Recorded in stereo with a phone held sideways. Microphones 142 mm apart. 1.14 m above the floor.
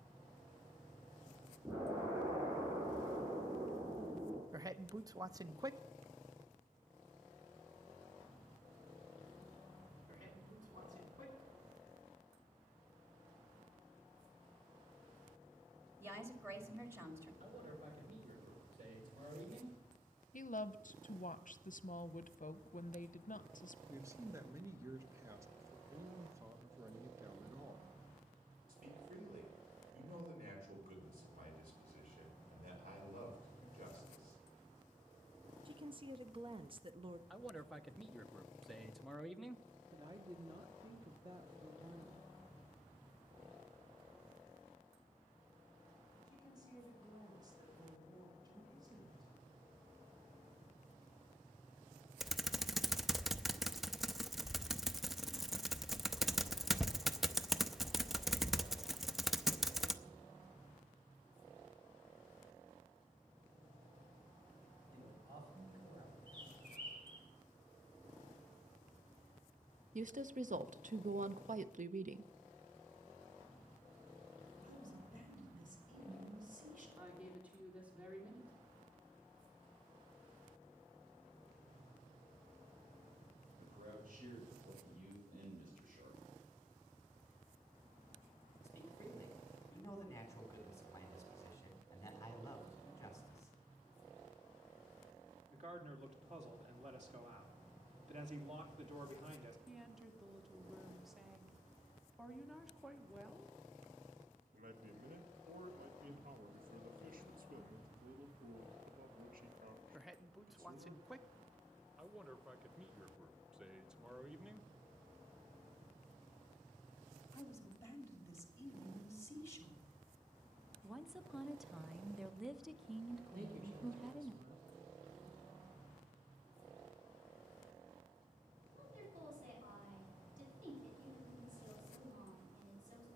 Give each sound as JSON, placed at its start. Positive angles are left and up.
{"t": 1.6, "sound": "an explosion", "side_deg": -25, "distance_m": 5.5}
{"t": 4.5, "sound": "a man speaking", "side_deg": -25, "distance_m": 0.7}
{"t": 10.1, "sound": "a man speaking", "side_deg": -65, "distance_m": 9.5}
{"t": 16.0, "sound": "a woman speaking", "side_deg": -20, "distance_m": 1.7}
{"t": 17.4, "sound": "a man speaking", "side_deg": -70, "distance_m": 3.5}
{"t": 20.3, "sound": "a woman speaking", "side_deg": 65, "distance_m": 0.7}
{"t": 23.9, "sound": "a man speaking", "side_deg": -20, "distance_m": 1.1}
{"t": 28.7, "sound": "a man speaking", "side_deg": -80, "distance_m": 4.5}
{"t": 35.6, "sound": "a woman speaking", "side_deg": -35, "distance_m": 0.6}
{"t": 37.3, "sound": "a man speaking", "side_deg": 0, "distance_m": 0.6}
{"t": 39.9, "sound": "a woman speaking", "side_deg": -30, "distance_m": 0.8}
{"t": 46.2, "sound": "a woman speaking", "side_deg": -25, "distance_m": 4.5}
{"t": 52.2, "sound": "typing on a keyboard", "side_deg": 0, "distance_m": 0.5}
{"t": 64.9, "sound": "a man speaking", "side_deg": -30, "distance_m": 6.5}
{"t": 66.3, "sound": "a bird", "side_deg": -30, "distance_m": 5.0}
{"t": 70.0, "sound": "a woman speaking", "side_deg": -60, "distance_m": 0.6}
{"t": 74.6, "sound": "a man speaking", "side_deg": -70, "distance_m": 5.0}
{"t": 77.0, "sound": "a woman speaking", "side_deg": -10, "distance_m": 3.0}
{"t": 83.6, "sound": "a man speaking", "side_deg": -75, "distance_m": 7.0}
{"t": 88.6, "sound": "a man speaking", "side_deg": 20, "distance_m": 3.0}
{"t": 95.5, "sound": "a man speaking", "side_deg": -55, "distance_m": 2.5}
{"t": 99.7, "sound": "a woman speaking", "side_deg": 0, "distance_m": 1.1}
{"t": 104.5, "sound": "a man speaking", "side_deg": -80, "distance_m": 1.5}
{"t": 109.9, "sound": "a man speaking", "side_deg": 0, "distance_m": 0.7}
{"t": 112.0, "sound": "a man speaking", "side_deg": -5, "distance_m": 0.9}
{"t": 117.3, "sound": "a man speaking", "side_deg": 20, "distance_m": 3.0}
{"t": 120.8, "sound": "a woman speaking", "side_deg": 0, "distance_m": 0.9}
{"t": 123.3, "sound": "a man speaking", "side_deg": -80, "distance_m": 1.5}
{"t": 128.7, "sound": "a woman speaking", "side_deg": -60, "distance_m": 9.5}